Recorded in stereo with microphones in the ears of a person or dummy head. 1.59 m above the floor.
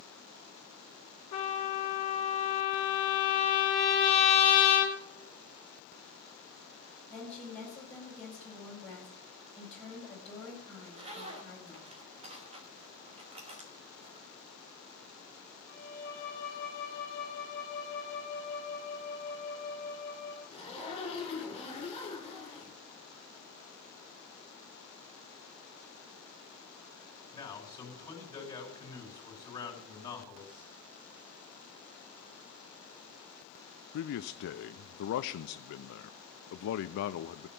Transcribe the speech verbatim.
Then she nestled them against her warm breast and turned adoring eyes to the cardinal. Now, some twenty dugout canoes were surrounding the Nautilus. Previous day, the Russians had been there. A bloody battle had been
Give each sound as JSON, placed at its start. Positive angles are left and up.
{"t": 1.3, "sound": "a trumpet", "side_deg": 25, "distance_m": 2.5}
{"t": 7.1, "sound": "a woman speaking", "side_deg": 15, "distance_m": 8.5}
{"t": 10.8, "sound": "a zipper", "side_deg": -35, "distance_m": 1.2}
{"t": 15.7, "sound": "a violin", "side_deg": 20, "distance_m": 6.5}
{"t": 20.5, "sound": "a zipper", "side_deg": 40, "distance_m": 5.0}
{"t": 27.3, "sound": "a man speaking", "side_deg": 15, "distance_m": 3.5}
{"t": 33.9, "sound": "a man speaking", "side_deg": 55, "distance_m": 0.5}